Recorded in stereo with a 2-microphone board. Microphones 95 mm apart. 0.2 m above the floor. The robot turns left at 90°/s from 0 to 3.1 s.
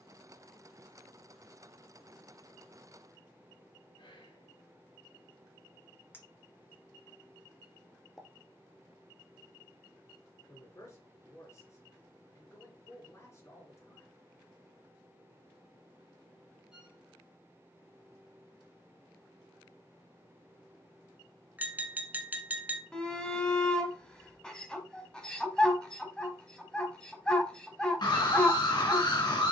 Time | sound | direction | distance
4.0 | whispering | 65° left (ahead or behind) | 3.5 m
6.1 | a clink | 25° left (ahead or behind) | 1.5 m
8.2 | a pop | 5° left (ahead or behind) | 1.4 m
10.5 | a man speaking | 35° left (ahead or behind) | 3.5 m
16.7 | a violin | 5° right (ahead or behind) | 1.6 m
21.6 | tapping | 20° right (ahead or behind) | 1.1 m
22.9 | a shout | 10° left (ahead or behind) | 1.7 m
28.0 | a scream | 50° left (ahead or behind) | 2.5 m